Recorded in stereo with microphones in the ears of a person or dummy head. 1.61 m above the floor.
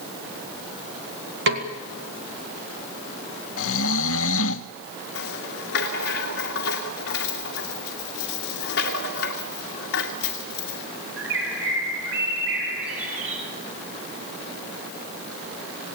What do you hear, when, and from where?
1.5 s a snare drum: 60° right (ahead or behind), 2 m
3.6 s snoring: 70° left (ahead or behind), 0.6 m
5.2 s a rattle: 60° left (ahead or behind), 2 m
11.2 s a bird: 75° right (ahead or behind), 6.5 m